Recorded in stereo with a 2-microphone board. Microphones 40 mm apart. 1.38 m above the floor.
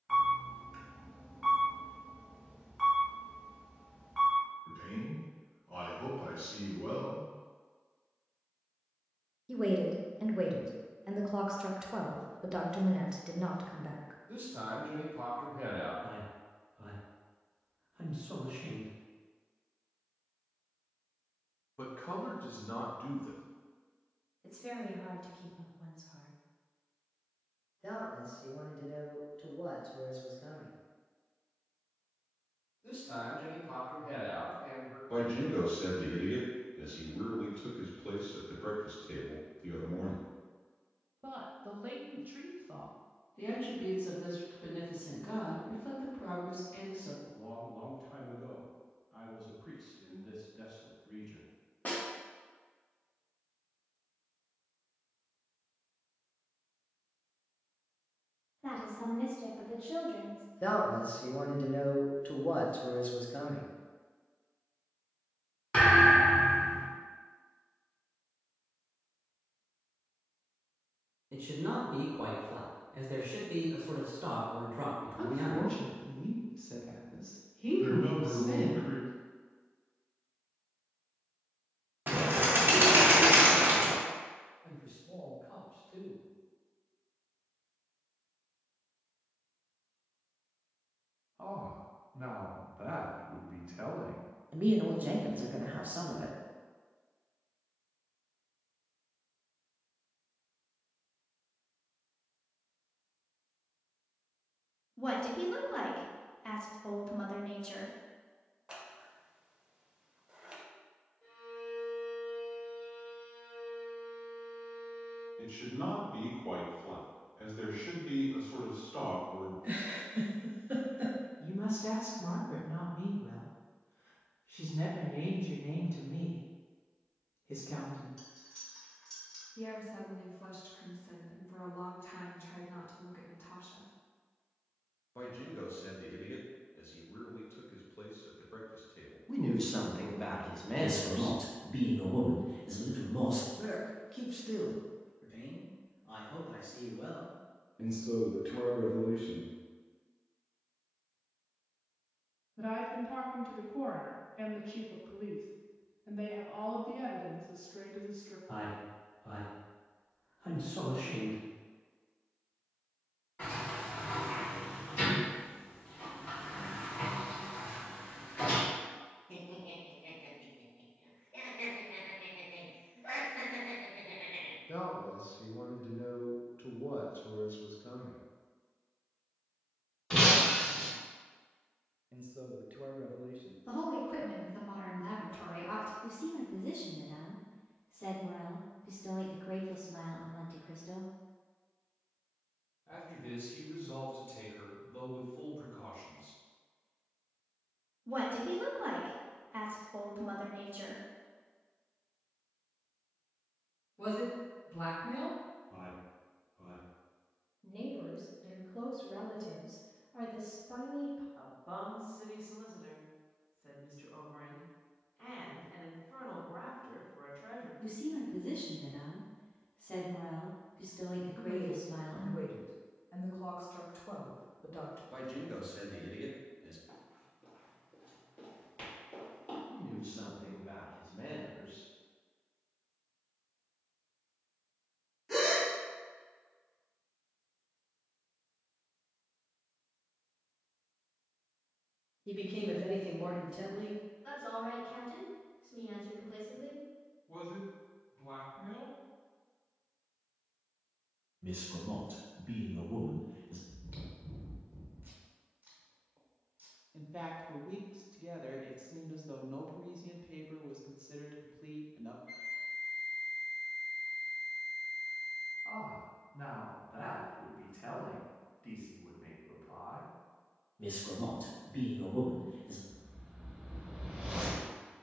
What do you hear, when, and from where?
0.1 s a camera shutter: 5° left (ahead or behind), 1.5 m
4.7 s a man speaking: 75° left (ahead or behind), 1.6 m
9.5 s a woman speaking: 15° right (ahead or behind), 0.5 m
14.3 s a man speaking: 45° right (ahead or behind), 0.9 m
16.0 s a man speaking: 25° right (ahead or behind), 0.7 m
21.8 s a man speaking: 55° left (ahead or behind), 0.6 m
24.4 s a woman speaking: 15° left (ahead or behind), 1.1 m
27.8 s a man speaking: 25° left (ahead or behind), 1.1 m
32.8 s a man speaking: 60° left (ahead or behind), 1.9 m
35.1 s a man speaking: 35° left (ahead or behind), 1.7 m
41.2 s a woman speaking: 50° right (ahead or behind), 0.5 m
43.4 s a woman speaking: 65° left (ahead or behind), 1.3 m
47.2 s a man speaking: 10° left (ahead or behind), 1.4 m
51.9 s a snare drum: 45° left (ahead or behind), 0.7 m
58.6 s a woman speaking: 35° left (ahead or behind), 0.9 m
60.6 s a man speaking: 35° left (ahead or behind), 0.5 m
65.7 s a thud: 35° left (ahead or behind), 1.0 m
71.3 s a man speaking: 70° right (ahead or behind), 0.6 m
75.2 s a woman speaking: 20° left (ahead or behind), 0.7 m
77.8 s a man speaking: 45° left (ahead or behind), 1.7 m
82.1 s a bird: 55° right (ahead or behind), 0.5 m
84.6 s a man speaking: 50° left (ahead or behind), 2.0 m
91.4 s a man speaking: 25° right (ahead or behind), 0.5 m
94.5 s a woman speaking: 45° right (ahead or behind), 0.5 m
105.0 s a woman speaking: 20° left (ahead or behind), 0.6 m
108.7 s scissors: 20° right (ahead or behind), 0.5 m
111.2 s a violin: 40° left (ahead or behind), 1.6 m
115.4 s a man speaking: 50° left (ahead or behind), 1.6 m
119.6 s a giggle: 45° right (ahead or behind), 0.6 m
121.4 s a woman speaking: 75° left (ahead or behind), 1.1 m
128.2 s cutlery clinking: 15° left (ahead or behind), 0.9 m
129.6 s a woman speaking: 75° left (ahead or behind), 1.0 m
135.2 s a man speaking: 90° left, 0.7 m
139.3 s a woman speaking: 10° left (ahead or behind), 0.6 m
140.8 s a man speaking: 10° left (ahead or behind), 0.6 m
143.6 s a man speaking: 5° left (ahead or behind), 0.7 m
145.2 s a man speaking: 80° left, 1.6 m
147.8 s a man speaking: centre (ahead or behind), 0.9 m
152.6 s a woman speaking: 20° left (ahead or behind), 1.2 m
158.5 s a man speaking: 45° left (ahead or behind), 1.6 m
163.4 s a sliding door: 50° left (ahead or behind), 1.5 m
169.3 s laughter: 55° left (ahead or behind), 1.2 m
174.7 s a man speaking: 65° left (ahead or behind), 0.6 m
180.1 s breaking glass: 20° left (ahead or behind), 1.0 m
182.1 s a man speaking: 40° right (ahead or behind), 0.5 m
183.7 s a woman speaking: 85° left, 1.9 m
186.0 s a woman speaking: 80° left, 1.8 m
192.9 s a man speaking: 60° left (ahead or behind), 1.1 m
198.1 s a woman speaking: 50° right (ahead or behind), 0.6 m
204.0 s a man speaking: 85° left, 2.0 m
205.7 s a man speaking: 35° left (ahead or behind), 1.5 m
207.6 s a woman speaking: 15° left (ahead or behind), 1.4 m
211.3 s a woman speaking: 75° left (ahead or behind), 1.8 m
217.8 s a woman speaking: 35° left (ahead or behind), 0.9 m
221.4 s a woman speaking: 70° left (ahead or behind), 0.9 m
225.1 s a man speaking: 10° right (ahead or behind), 0.7 m
226.9 s running footsteps: 35° left (ahead or behind), 1.6 m; by 229.6 s 45° left (ahead or behind), 2 m
229.7 s a woman speaking: 60° left (ahead or behind), 0.6 m
235.3 s a gasp: centre (ahead or behind), 1.0 m
242.3 s a man speaking: 5° right (ahead or behind), 0.6 m
244.2 s a woman speaking: 50° left (ahead or behind), 1.9 m
247.3 s a man speaking: 75° left (ahead or behind), 1.0 m
251.4 s a man speaking: 50° right (ahead or behind), 0.8 m
253.7 s chewing: 50° right (ahead or behind), 0.7 m
256.9 s a woman speaking: 25° right (ahead or behind), 0.5 m
262.3 s a flute: 15° left (ahead or behind), 1.6 m
265.6 s a man speaking: 40° left (ahead or behind), 1.1 m
270.8 s a man speaking: 45° left (ahead or behind), 1.0 m
272.9 s a whoosh: 20° right (ahead or behind), 0.8 m